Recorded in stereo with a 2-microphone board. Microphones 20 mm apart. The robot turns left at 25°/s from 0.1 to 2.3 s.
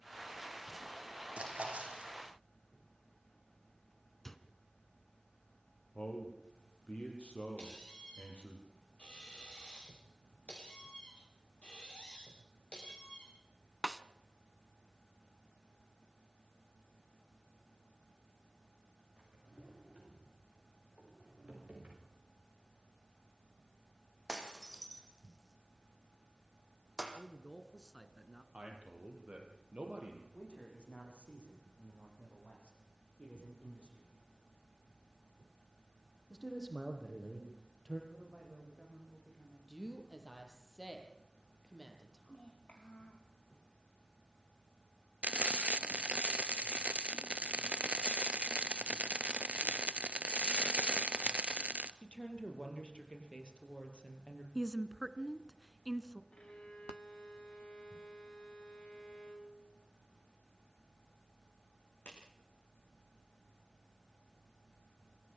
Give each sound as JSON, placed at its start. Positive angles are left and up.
{"t": 1.4, "sound": "a splash", "side_deg": -70, "distance_m": 5.5}
{"t": 4.2, "sound": "a microwave", "side_deg": 15, "distance_m": 1.4}
{"t": 6.0, "sound": "a man speaking", "side_deg": 65, "distance_m": 5.5}
{"t": 7.6, "sound": "a squeak", "side_deg": 70, "distance_m": 7.0}
{"t": 13.8, "sound": "a snare drum", "side_deg": -5, "distance_m": 0.9}
{"t": 19.2, "sound": "a drawer", "side_deg": -65, "distance_m": 8.0}
{"t": 24.3, "sound": "breaking glass", "side_deg": -25, "distance_m": 4.0}
{"t": 27.1, "sound": "a man speaking", "side_deg": 5, "distance_m": 2.0}
{"t": 28.5, "sound": "a man speaking", "side_deg": -70, "distance_m": 5.5}
{"t": 30.3, "sound": "a man speaking", "side_deg": 55, "distance_m": 8.5}
{"t": 36.3, "sound": "a man speaking", "side_deg": 15, "distance_m": 5.0}
{"t": 38.1, "sound": "a man speaking", "side_deg": -30, "distance_m": 9.5}
{"t": 39.7, "sound": "a woman speaking", "side_deg": 15, "distance_m": 4.0}
{"t": 42.3, "sound": "a child speaking", "side_deg": 65, "distance_m": 5.5}
{"t": 45.2, "sound": "frying", "side_deg": -70, "distance_m": 0.8}
{"t": 52.0, "sound": "a woman speaking", "side_deg": 50, "distance_m": 4.0}
{"t": 54.5, "sound": "a woman speaking", "side_deg": 0, "distance_m": 1.3}
{"t": 56.3, "sound": "a violin", "side_deg": 60, "distance_m": 4.0}
{"t": 62.0, "sound": "a clap", "side_deg": 85, "distance_m": 8.0}